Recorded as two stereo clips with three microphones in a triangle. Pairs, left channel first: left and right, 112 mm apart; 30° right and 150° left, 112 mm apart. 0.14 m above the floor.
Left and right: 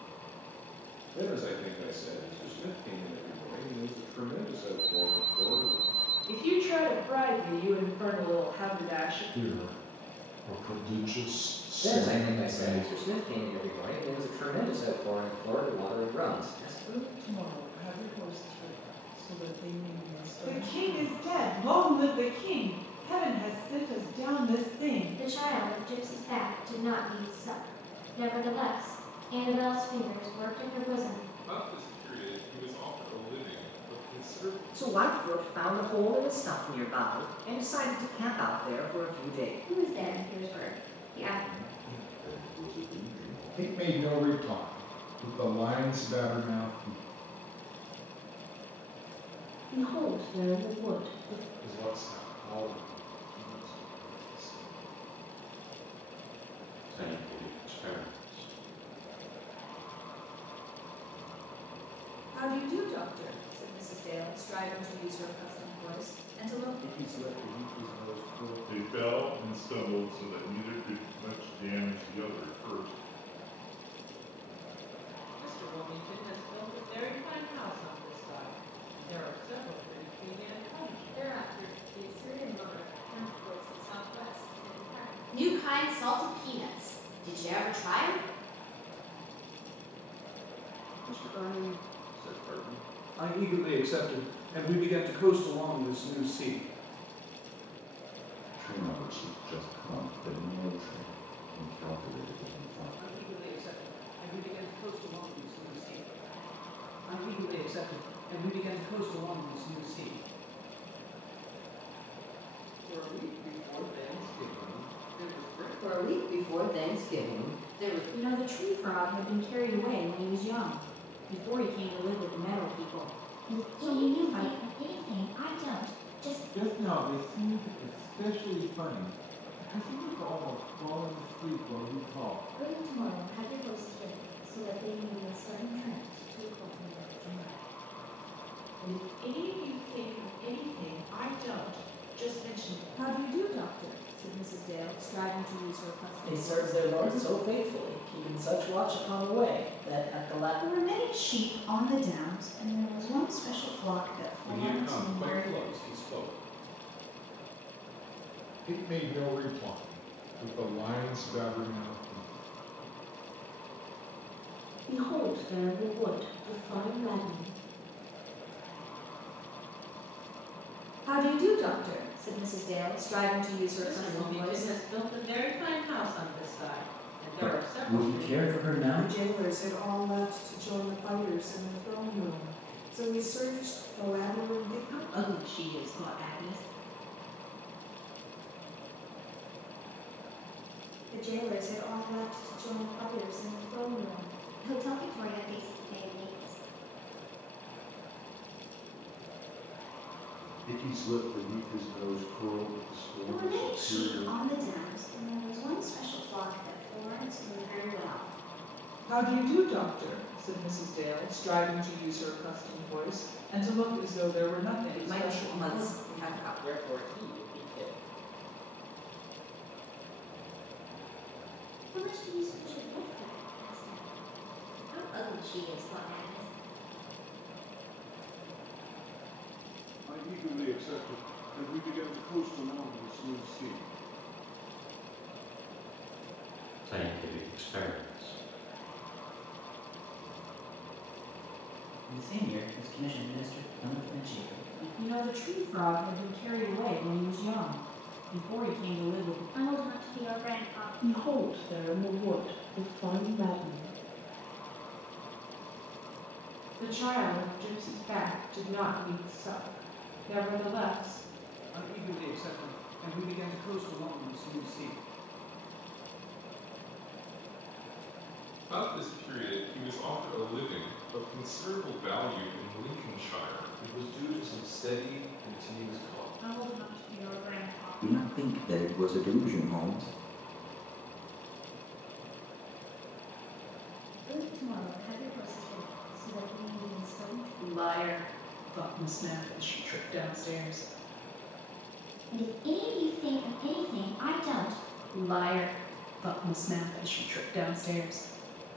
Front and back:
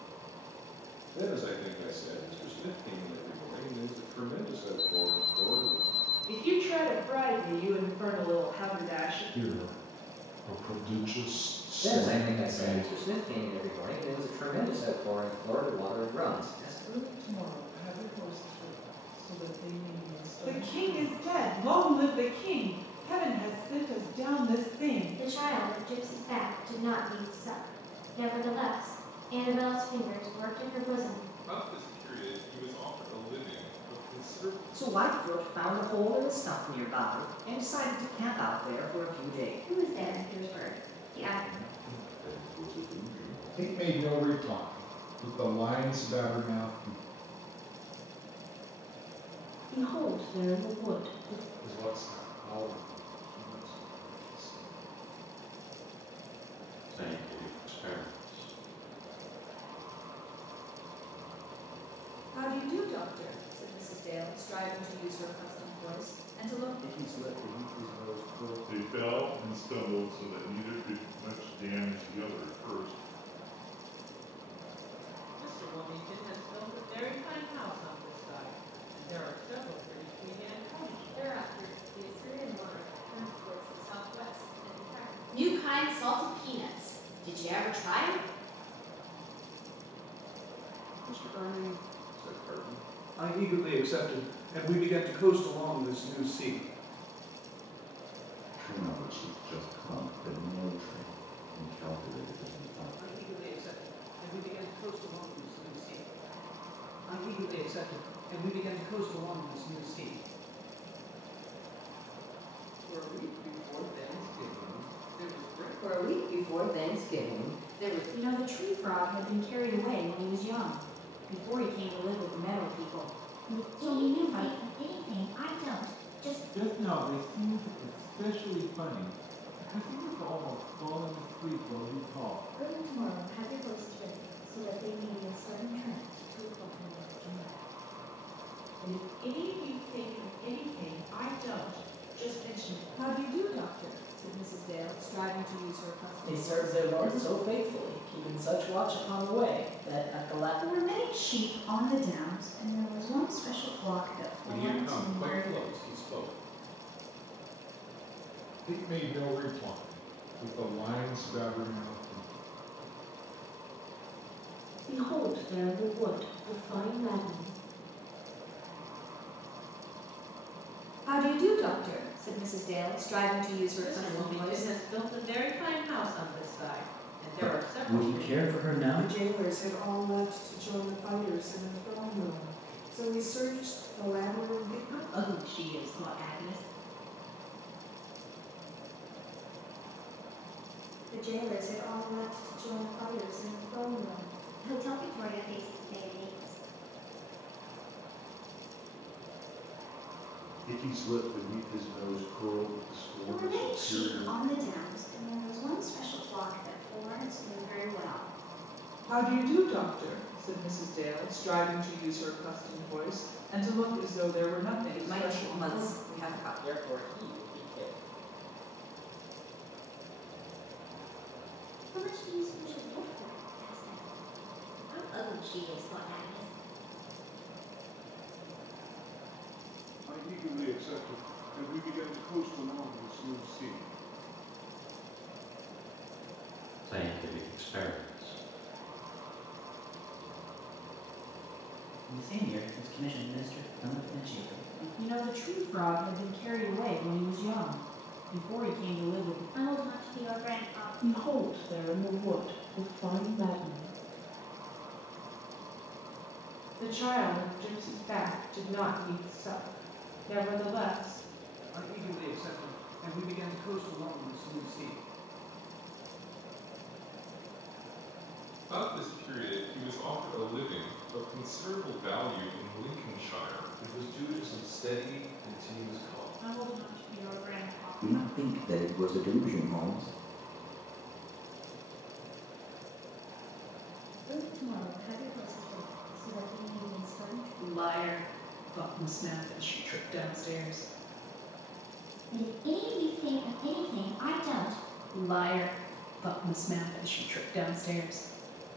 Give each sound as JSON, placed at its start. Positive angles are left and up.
{"t": 1.1, "sound": "a man speaking", "azimuth_deg": 160, "distance_m": 2.0}
{"t": 4.8, "sound": "an alarm clock", "azimuth_deg": -140, "distance_m": 0.5}
{"t": 6.3, "sound": "a woman speaking", "azimuth_deg": -160, "distance_m": 1.4}
{"t": 9.3, "sound": "a man speaking", "azimuth_deg": -140, "distance_m": 1.5}
{"t": 11.8, "sound": "a man speaking", "azimuth_deg": -150, "distance_m": 1.3}
{"t": 16.9, "sound": "a woman speaking", "azimuth_deg": 120, "distance_m": 1.6}
{"t": 20.4, "sound": "a woman speaking", "azimuth_deg": 105, "distance_m": 1.1}
{"t": 25.2, "sound": "a woman speaking", "azimuth_deg": 130, "distance_m": 2.0}
{"t": 31.5, "sound": "a man speaking", "azimuth_deg": -140, "distance_m": 1.4}
{"t": 34.7, "sound": "a man speaking", "azimuth_deg": 160, "distance_m": 1.6}
{"t": 39.7, "sound": "a woman speaking", "azimuth_deg": 60, "distance_m": 1.6}
{"t": 41.5, "sound": "a man speaking", "azimuth_deg": -120, "distance_m": 1.7}
{"t": 43.6, "sound": "a man speaking", "azimuth_deg": -35, "distance_m": 1.4}
{"t": 49.7, "sound": "a woman speaking", "azimuth_deg": -140, "distance_m": 1.2}
{"t": 51.6, "sound": "a man speaking", "azimuth_deg": 120, "distance_m": 1.5}
{"t": 56.9, "sound": "a man speaking", "azimuth_deg": -45, "distance_m": 1.8}
{"t": 62.3, "sound": "a woman speaking", "azimuth_deg": 20, "distance_m": 1.2}
{"t": 66.8, "sound": "a man speaking", "azimuth_deg": 155, "distance_m": 1.9}
{"t": 68.7, "sound": "a man speaking", "azimuth_deg": 140, "distance_m": 1.3}
{"t": 75.4, "sound": "a woman speaking", "azimuth_deg": 110, "distance_m": 1.1}
{"t": 81.1, "sound": "a woman speaking", "azimuth_deg": 115, "distance_m": 1.5}
{"t": 85.3, "sound": "a woman speaking", "azimuth_deg": 140, "distance_m": 1.7}
{"t": 91.0, "sound": "a man speaking", "azimuth_deg": 160, "distance_m": 1.1}
{"t": 93.2, "sound": "a man speaking", "azimuth_deg": -145, "distance_m": 1.2}
{"t": 98.5, "sound": "a man speaking", "azimuth_deg": -100, "distance_m": 1.7}
{"t": 103.0, "sound": "a man speaking", "azimuth_deg": -155, "distance_m": 1.2}
{"t": 107.1, "sound": "a man speaking", "azimuth_deg": -35, "distance_m": 1.7}
{"t": 112.9, "sound": "a woman speaking", "azimuth_deg": 25, "distance_m": 1.5}
{"t": 115.8, "sound": "a woman speaking", "azimuth_deg": 15, "distance_m": 1.5}
{"t": 118.1, "sound": "a woman speaking", "azimuth_deg": 155, "distance_m": 1.4}
{"t": 123.5, "sound": "a woman speaking", "azimuth_deg": -95, "distance_m": 1.3}
{"t": 126.5, "sound": "a man speaking", "azimuth_deg": 70, "distance_m": 1.4}
{"t": 132.6, "sound": "a woman speaking", "azimuth_deg": -75, "distance_m": 1.1}
{"t": 138.8, "sound": "a woman speaking", "azimuth_deg": 20, "distance_m": 1.3}
{"t": 143.0, "sound": "a woman speaking", "azimuth_deg": 135, "distance_m": 2.0}
{"t": 146.2, "sound": "a man speaking", "azimuth_deg": 115, "distance_m": 1.5}
{"t": 150.6, "sound": "a woman speaking", "azimuth_deg": 25, "distance_m": 1.9}
{"t": 154.5, "sound": "a man speaking", "azimuth_deg": -165, "distance_m": 2.0}
{"t": 158.7, "sound": "a man speaking", "azimuth_deg": 15, "distance_m": 1.2}
{"t": 164.9, "sound": "a woman speaking", "azimuth_deg": 30, "distance_m": 1.7}
{"t": 171.1, "sound": "a woman speaking", "azimuth_deg": -135, "distance_m": 1.2}
{"t": 173.8, "sound": "a woman speaking", "azimuth_deg": -155, "distance_m": 1.8}
{"t": 177.4, "sound": "a man speaking", "azimuth_deg": -135, "distance_m": 1.4}
{"t": 179.0, "sound": "a woman speaking", "azimuth_deg": 65, "distance_m": 1.5}
{"t": 184.9, "sound": "a woman speaking", "azimuth_deg": -5, "distance_m": 1.6}
{"t": 191.1, "sound": "a woman speaking", "azimuth_deg": -170, "distance_m": 1.5}
{"t": 194.6, "sound": "a woman speaking", "azimuth_deg": -175, "distance_m": 1.5}
{"t": 200.7, "sound": "a man speaking", "azimuth_deg": 55, "distance_m": 1.6}
{"t": 203.3, "sound": "a woman speaking", "azimuth_deg": 45, "distance_m": 1.6}
{"t": 209.1, "sound": "a woman speaking", "azimuth_deg": 130, "distance_m": 1.3}
{"t": 214.9, "sound": "a woman speaking", "azimuth_deg": -65, "distance_m": 1.6}
{"t": 216.6, "sound": "a man speaking", "azimuth_deg": 160, "distance_m": 1.2}
{"t": 221.9, "sound": "a woman speaking", "azimuth_deg": 115, "distance_m": 1.3}
{"t": 224.9, "sound": "a woman speaking", "azimuth_deg": -55, "distance_m": 1.7}
{"t": 230.1, "sound": "a man speaking", "azimuth_deg": 160, "distance_m": 1.4}
{"t": 236.9, "sound": "a man speaking", "azimuth_deg": 15, "distance_m": 1.1}
{"t": 242.1, "sound": "a man speaking", "azimuth_deg": 80, "distance_m": 1.5}
{"t": 245.0, "sound": "a woman speaking", "azimuth_deg": -55, "distance_m": 1.9}
{"t": 249.5, "sound": "a woman speaking", "azimuth_deg": 160, "distance_m": 1.4}
{"t": 251.0, "sound": "a woman speaking", "azimuth_deg": 175, "distance_m": 1.8}
{"t": 256.8, "sound": "a woman speaking", "azimuth_deg": -50, "distance_m": 1.1}
{"t": 261.7, "sound": "a man speaking", "azimuth_deg": -165, "distance_m": 1.1}
{"t": 268.7, "sound": "a man speaking", "azimuth_deg": 180, "distance_m": 1.9}
{"t": 273.8, "sound": "a man speaking", "azimuth_deg": -160, "distance_m": 1.3}
{"t": 276.4, "sound": "a woman speaking", "azimuth_deg": 175, "distance_m": 1.6}
{"t": 278.0, "sound": "a man speaking", "azimuth_deg": 170, "distance_m": 1.1}
{"t": 284.3, "sound": "a woman speaking", "azimuth_deg": 180, "distance_m": 1.9}
{"t": 287.6, "sound": "a woman speaking", "azimuth_deg": -50, "distance_m": 1.6}
{"t": 292.3, "sound": "a woman speaking", "azimuth_deg": -30, "distance_m": 1.1}
{"t": 295.1, "sound": "a woman speaking", "azimuth_deg": -10, "distance_m": 1.1}